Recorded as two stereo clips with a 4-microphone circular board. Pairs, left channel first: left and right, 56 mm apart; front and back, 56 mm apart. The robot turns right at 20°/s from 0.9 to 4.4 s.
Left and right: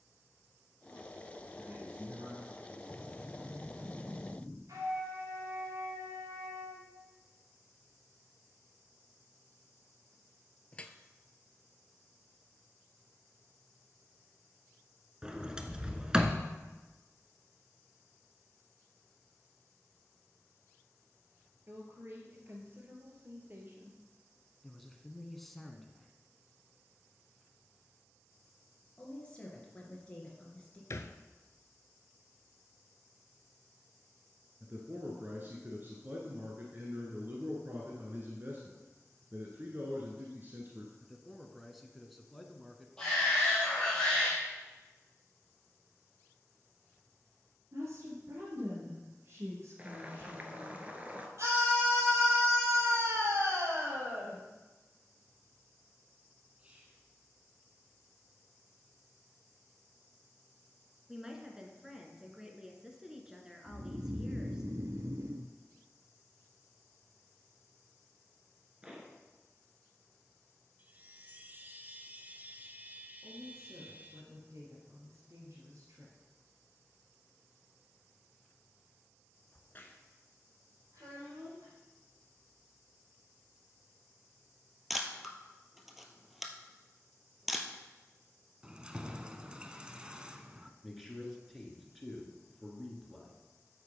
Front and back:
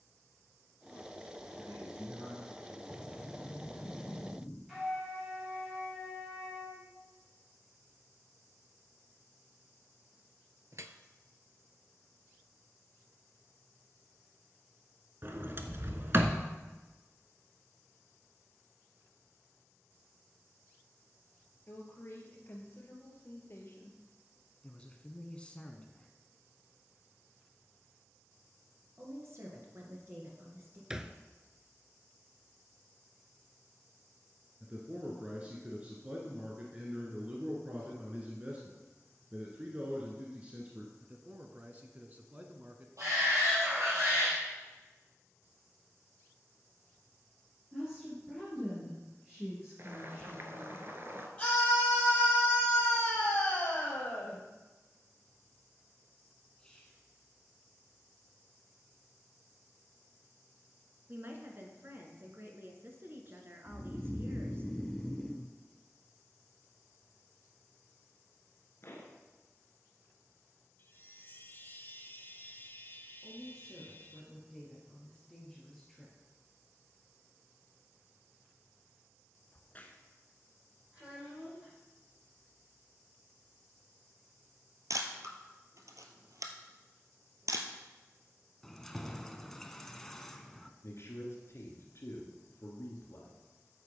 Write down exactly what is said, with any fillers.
It will create a considerable sensation. It was a familiar sound to her. Only a servant went with David on this date. At the former price, he could have supplied the market and earned a liberal profit on his investment. But at three dollars and fifty cents per... At the former price, he could have supplied the market... Master Brandon, she exclaimed sharply. Ah! We might have been friends and greatly assisted each other all these years. Only a servant went with David on this dangerous trip. Honey? Make sure it's taped, too, for replay.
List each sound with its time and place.
1.6 s a man speaking: 145° right, 3 m; by 2.8 s 125° right, 3 m
2.9 s a whoosh: 40° right, 0.9 m; by 4.6 s 10° right, 0.9 m
4.7 s a flute: 100° right, 3.5 m
10.7 s dripping: 155° left, 0.6 m
15.2 s a sliding door: 160° right, 0.8 m
21.7 s a woman speaking: 45° right, 2.5 m
24.6 s a man speaking: 5° left, 1.1 m
29.0 s a woman speaking: 155° left, 2.5 m
30.9 s a thud: 105° left, 0.5 m
34.6 s a man speaking: 125° right, 1.5 m
41.0 s a man speaking: straight behind, 1.2 m
43.0 s a shout: 165° left, 3.5 m
47.7 s a woman speaking: 100° right, 2.5 m
49.8 s boiling: 150° right, 1.2 m
51.4 s a scream: 65° right, 3.5 m
56.6 s whispering: 55° right, 1.6 m
61.1 s a woman speaking: 165° right, 1.4 m
63.7 s snoring: 85° right, 0.6 m
68.8 s a pop: 20° right, 1.5 m
70.8 s a chime: 40° right, 0.8 m
73.2 s a woman speaking: 80° right, 2.5 m
79.5 s a crack: 50° left, 1.2 m
80.9 s a child speaking: 110° right, 3.5 m
84.9 s a camera shutter: straight behind, 1.1 m
88.6 s keys jangling: 70° right, 0.7 m
90.8 s a man speaking: 10° right, 2.5 m